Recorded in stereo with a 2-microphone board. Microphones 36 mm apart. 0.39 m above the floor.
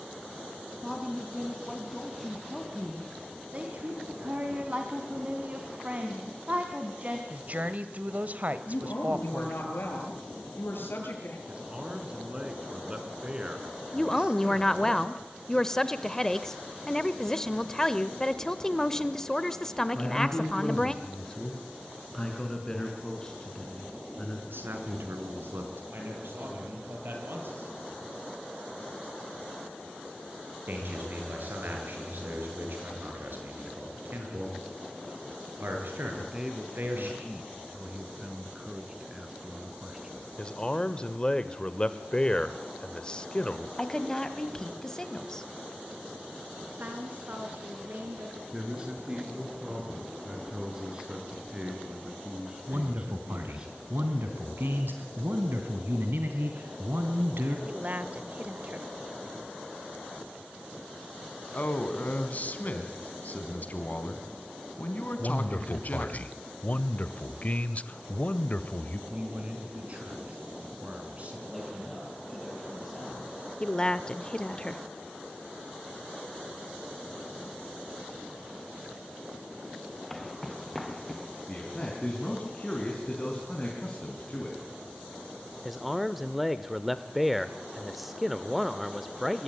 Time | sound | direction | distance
0.8 | a woman speaking | centre (ahead or behind) | 3.5 m
3.5 | a woman speaking | 35° right (ahead or behind) | 2.5 m
7.3 | a woman speaking | 45° right (ahead or behind) | 1.6 m
8.7 | a woman speaking | 75° left (ahead or behind) | 9 m
11.5 | a man speaking | 25° right (ahead or behind) | 4 m
13.9 | a woman speaking | 15° left (ahead or behind) | 1.2 m
19.9 | a man speaking | 20° left (ahead or behind) | 4 m
24.5 | a man speaking | 75° right (ahead or behind) | 5.5 m
25.9 | a man speaking | 75° right (ahead or behind) | 7.5 m
30.7 | a man speaking | 65° right (ahead or behind) | 7.5 m
36.1 | a man speaking | 20° right (ahead or behind) | 3.5 m
40.4 | a man speaking | 25° left (ahead or behind) | 1.5 m
43.8 | a woman speaking | 15° left (ahead or behind) | 2.5 m
46.6 | a woman speaking | 55° right (ahead or behind) | 5 m
48.5 | a man speaking | 25° right (ahead or behind) | 6 m
52.7 | a man speaking | 70° right (ahead or behind) | 3 m
57.7 | a woman speaking | 40° right (ahead or behind) | 1.3 m
61.5 | a man speaking | 45° left (ahead or behind) | 3.5 m
65.2 | a man speaking | 40° left (ahead or behind) | 1.3 m
69.1 | a man speaking | 35° right (ahead or behind) | 5 m
71.5 | a man speaking | 5° right (ahead or behind) | 10 m
73.6 | a woman speaking | 25° left (ahead or behind) | 0.9 m
80.1 | footsteps | 5° left (ahead or behind) | 3 m
81.5 | a man speaking | 15° left (ahead or behind) | 4.5 m
85.7 | a man speaking | centre (ahead or behind) | 0.9 m